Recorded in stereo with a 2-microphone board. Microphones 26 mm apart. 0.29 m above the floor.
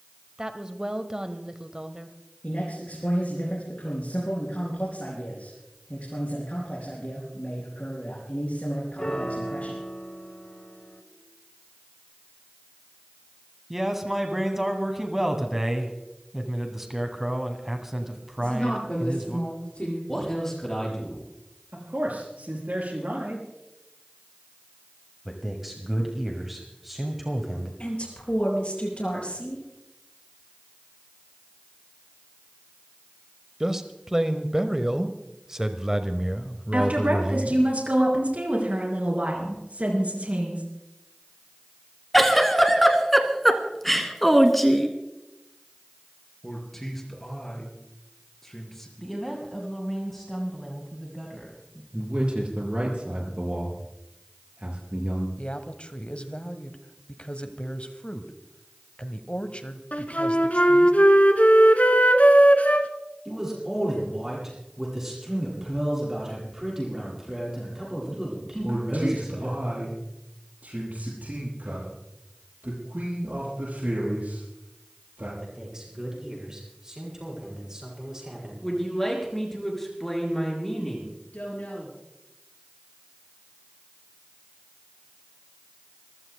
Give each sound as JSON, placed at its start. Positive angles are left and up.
{"t": 0.4, "sound": "a woman speaking", "side_deg": -25, "distance_m": 1.3}
{"t": 2.4, "sound": "a man speaking", "side_deg": 75, "distance_m": 5.0}
{"t": 9.0, "sound": "a piano", "side_deg": 35, "distance_m": 1.1}
{"t": 13.7, "sound": "a man speaking", "side_deg": -10, "distance_m": 1.9}
{"t": 18.4, "sound": "a woman speaking", "side_deg": 45, "distance_m": 9.5}
{"t": 20.1, "sound": "a man speaking", "side_deg": 15, "distance_m": 6.5}
{"t": 21.7, "sound": "a man speaking", "side_deg": -75, "distance_m": 6.0}
{"t": 25.2, "sound": "a man speaking", "side_deg": -5, "distance_m": 1.7}
{"t": 27.8, "sound": "a woman speaking", "side_deg": 45, "distance_m": 5.5}
{"t": 33.6, "sound": "a man speaking", "side_deg": -15, "distance_m": 1.0}
{"t": 36.7, "sound": "a woman speaking", "side_deg": -60, "distance_m": 4.0}
{"t": 42.1, "sound": "a giggle", "side_deg": 5, "distance_m": 1.5}
{"t": 46.4, "sound": "a man speaking", "side_deg": 10, "distance_m": 4.5}
{"t": 49.0, "sound": "a woman speaking", "side_deg": 15, "distance_m": 2.5}
{"t": 51.9, "sound": "a man speaking", "side_deg": -45, "distance_m": 5.0}
{"t": 55.4, "sound": "a woman speaking", "side_deg": 45, "distance_m": 1.3}
{"t": 59.9, "sound": "a flute", "side_deg": 65, "distance_m": 1.4}
{"t": 63.2, "sound": "a man speaking", "side_deg": -15, "distance_m": 8.5}
{"t": 68.6, "sound": "a man speaking", "side_deg": -80, "distance_m": 7.0}
{"t": 75.4, "sound": "a man speaking", "side_deg": -20, "distance_m": 8.5}
{"t": 78.6, "sound": "a man speaking", "side_deg": 10, "distance_m": 5.0}
{"t": 81.3, "sound": "a woman speaking", "side_deg": 70, "distance_m": 6.5}